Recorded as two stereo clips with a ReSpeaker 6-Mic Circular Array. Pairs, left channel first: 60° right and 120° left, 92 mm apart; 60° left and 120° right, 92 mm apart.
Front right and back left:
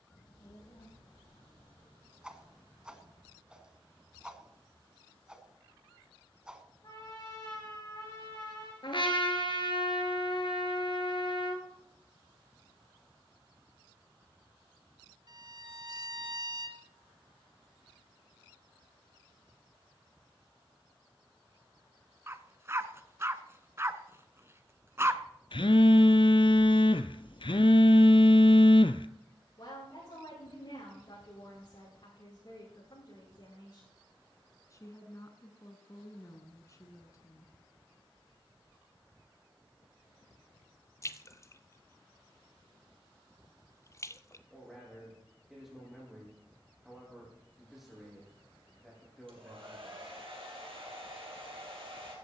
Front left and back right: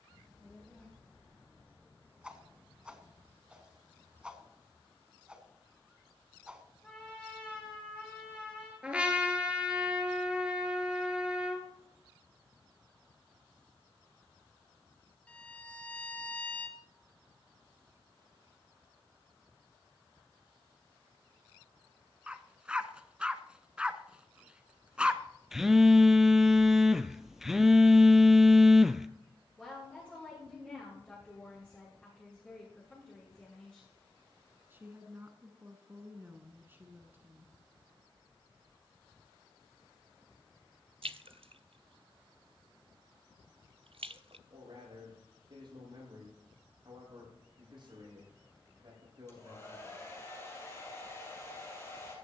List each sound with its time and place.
0.1 s a child speaking: 30° right, 2.5 m; by 3.2 s 5° right, 5.5 m
2.2 s a whoosh: straight behind, 1.0 m
6.8 s a trumpet: 20° right, 9.5 m
8.8 s a trumpet: 45° right, 1.9 m
15.3 s a violin: 130° left, 1.3 m
22.3 s a dog barking: 165° left, 0.7 m
25.5 s a phone buzzing: 35° right, 0.5 m
29.6 s a woman speaking: 20° right, 8 m
34.7 s a woman speaking: 70° right, 1.6 m
41.0 s a splash: 115° right, 0.6 m
44.5 s a man speaking: 150° right, 7 m
49.3 s a hair dryer: 120° left, 4 m